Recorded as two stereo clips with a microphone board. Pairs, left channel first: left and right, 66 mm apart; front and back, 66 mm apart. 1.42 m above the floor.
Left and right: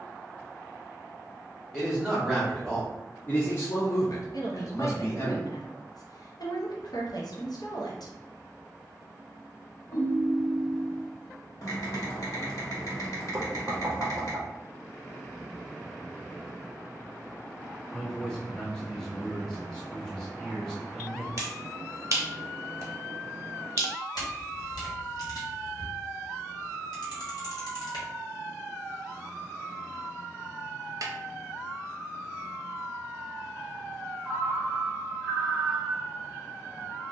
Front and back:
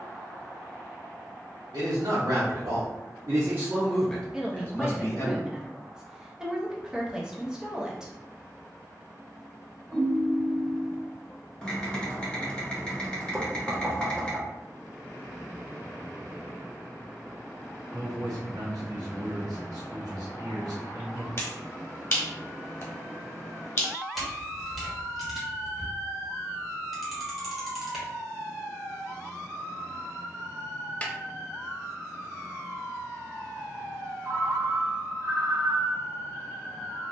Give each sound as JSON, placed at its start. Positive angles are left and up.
{"t": 1.7, "sound": "a man speaking", "azimuth_deg": 180, "distance_m": 1.4}
{"t": 4.3, "sound": "a woman speaking", "azimuth_deg": 100, "distance_m": 0.8}
{"t": 9.9, "sound": "a ringtone", "azimuth_deg": 130, "distance_m": 1.6}
{"t": 11.6, "sound": "typing on a keyboard", "azimuth_deg": 70, "distance_m": 1.1}
{"t": 13.3, "sound": "knocking", "azimuth_deg": -120, "distance_m": 0.7}
{"t": 17.9, "sound": "a man speaking", "azimuth_deg": 170, "distance_m": 1.4}
{"t": 21.4, "sound": "a finger snap", "azimuth_deg": -50, "distance_m": 0.9}
{"t": 24.1, "sound": "a camera shutter", "azimuth_deg": 90, "distance_m": 1.2}
{"t": 31.0, "sound": "a snare drum", "azimuth_deg": -65, "distance_m": 0.5}
{"t": 34.2, "sound": "a ringtone", "azimuth_deg": 175, "distance_m": 0.8}